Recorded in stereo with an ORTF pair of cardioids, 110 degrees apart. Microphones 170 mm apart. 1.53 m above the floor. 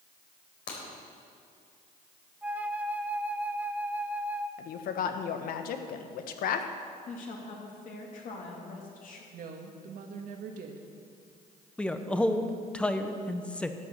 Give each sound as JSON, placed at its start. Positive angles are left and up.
{"t": 0.7, "sound": "breaking glass", "azimuth_deg": 65, "distance_m": 4.0}
{"t": 2.4, "sound": "a flute", "azimuth_deg": -10, "distance_m": 0.8}
{"t": 4.6, "sound": "a woman speaking", "azimuth_deg": 65, "distance_m": 1.3}
{"t": 7.1, "sound": "a woman speaking", "azimuth_deg": 55, "distance_m": 3.0}
{"t": 9.3, "sound": "a woman speaking", "azimuth_deg": -60, "distance_m": 1.7}
{"t": 11.8, "sound": "a man speaking", "azimuth_deg": 5, "distance_m": 1.1}